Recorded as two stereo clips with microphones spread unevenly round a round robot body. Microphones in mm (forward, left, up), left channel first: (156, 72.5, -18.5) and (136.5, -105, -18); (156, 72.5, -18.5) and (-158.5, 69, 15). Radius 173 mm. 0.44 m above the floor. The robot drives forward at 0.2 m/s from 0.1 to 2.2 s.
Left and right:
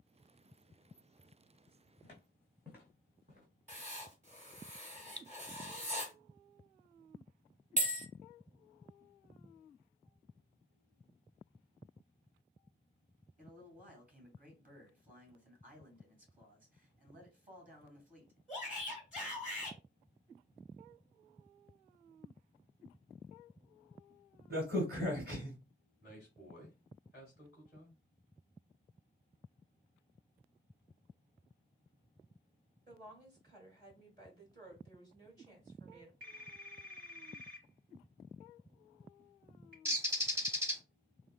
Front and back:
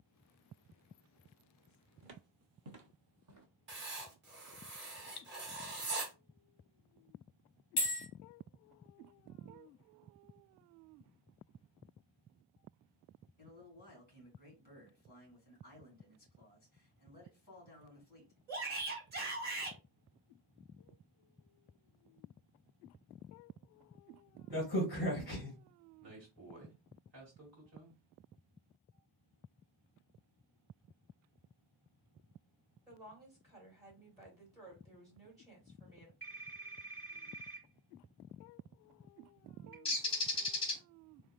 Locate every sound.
2.0 s footsteps: 140° left, 0.7 m; by 3.5 s 145° right, 0.9 m
3.7 s writing: 130° right, 0.9 m
5.2 s dripping: 25° right, 0.7 m
7.8 s a bell: 50° right, 0.9 m
13.4 s a man speaking: 60° right, 2 m
18.5 s a shout: 175° right, 1.2 m
24.5 s a crack: 65° right, 2.5 m
26.0 s a man speaking: 165° right, 1.5 m
32.9 s a woman speaking: 95° right, 1.9 m
36.2 s a phone ringing: 85° right, 2.5 m
39.9 s a bird: 35° right, 0.8 m